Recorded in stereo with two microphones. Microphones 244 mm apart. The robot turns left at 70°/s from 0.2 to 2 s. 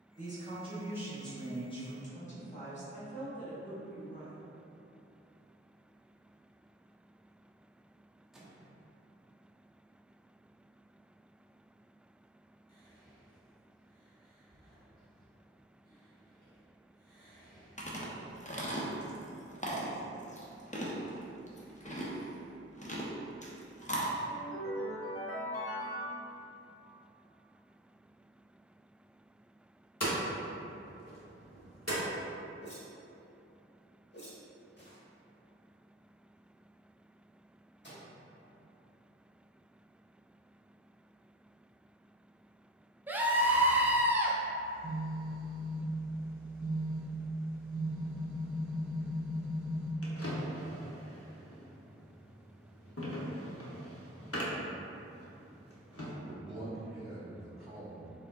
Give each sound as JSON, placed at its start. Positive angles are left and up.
{"t": 0.2, "sound": "a woman speaking", "azimuth_deg": -110, "distance_m": 1.3}
{"t": 2.9, "sound": "a woman speaking", "side_deg": 30, "distance_m": 1.5}
{"t": 8.3, "sound": "a microwave", "side_deg": 0, "distance_m": 0.6}
{"t": 12.7, "sound": "whispering", "side_deg": 15, "distance_m": 1.8}
{"t": 17.8, "sound": "chewing", "side_deg": 30, "distance_m": 0.6}
{"t": 24.2, "sound": "a ringtone", "side_deg": 15, "distance_m": 1.7}
{"t": 30.0, "sound": "hammering", "side_deg": 80, "distance_m": 1.1}
{"t": 32.6, "sound": "a whoosh", "side_deg": 45, "distance_m": 0.8}
{"t": 37.8, "sound": "a microwave", "side_deg": 45, "distance_m": 1.3}
{"t": 43.1, "sound": "a scream", "side_deg": -10, "distance_m": 0.6}
{"t": 44.6, "sound": "a phone buzzing", "side_deg": -35, "distance_m": 1.1}
{"t": 50.0, "sound": "a drawer", "side_deg": 65, "distance_m": 0.7}
{"t": 56.2, "sound": "a man speaking", "side_deg": -5, "distance_m": 1.8}